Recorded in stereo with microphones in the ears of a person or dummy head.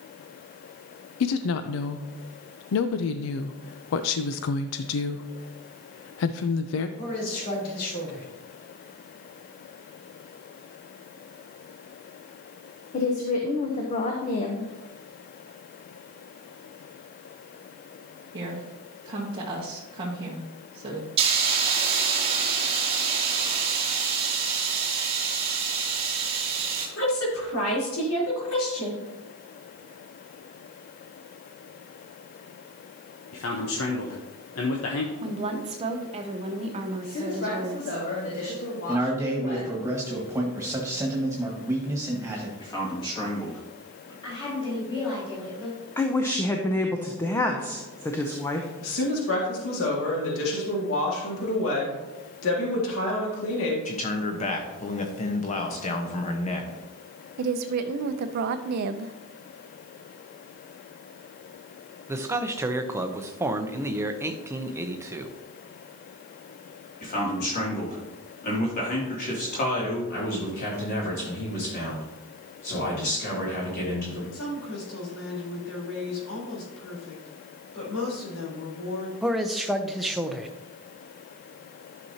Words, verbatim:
He did not know. Nobody knew what she was going to do. And from the very... Boris shrugged his shoulder. It is written with a broad nib. Here, come to us, come here. So I'm surprised to hear the question. You found him strangled. And with the hang. When Blunt spoke, everyone in the armory heard his words. In our day, we have progressed to a point where such sentiments mark weakness and attitude. You found him strangled. I hadn't any real idea what it looked like. I wish she had been able to dance, said his wife. As soon as breakfast was over and the dishes were washed and put away, Debbie would tie on a clean apron. She turned her back, pulling a thin blouse down from her neck. It is written with a broad nib. The Scottish Terrier Club was formed in the year eighteen eighty-two. You found him strangled, and with the handkerchiefs tied. I was with Captain Everts when he was found, so I discovered how to get into them. Some crystals landed with their rays almost perfect, but most of them were worn. Horace shrugged his shoulder.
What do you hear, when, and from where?
1.2 s a woman speaking: 75° left (ahead or behind), 0.5 m
7.0 s a man speaking: 50° left (ahead or behind), 3.5 m
12.9 s a woman speaking: 40° left (ahead or behind), 0.9 m
18.3 s a woman speaking: 30° right (ahead or behind), 1.5 m
21.2 s a hiss: 35° right (ahead or behind), 2 m
27.0 s a woman speaking: 85° left, 3.5 m
33.3 s a man speaking: 70° left (ahead or behind), 0.9 m
35.2 s a woman speaking: 35° right (ahead or behind), 1.0 m
37.0 s a woman speaking: 55° left (ahead or behind), 2 m
38.9 s a man speaking: 15° right (ahead or behind), 1.7 m
42.6 s a man speaking: 25° left (ahead or behind), 2 m
44.2 s a woman speaking: 30° left (ahead or behind), 3.5 m
46.0 s a woman speaking: 15° left (ahead or behind), 0.6 m
48.8 s a woman speaking: 80° left, 2 m
53.9 s a man speaking: 40° left (ahead or behind), 1.2 m
57.4 s a woman speaking: 55° right (ahead or behind), 0.6 m
62.1 s a man speaking: 15° right (ahead or behind), 0.6 m
67.0 s a man speaking: 45° left (ahead or behind), 2.5 m
70.1 s a man speaking: 50° left (ahead or behind), 3 m
74.3 s a woman speaking: 80° left, 3.5 m
79.2 s a man speaking: centre (ahead or behind), 0.7 m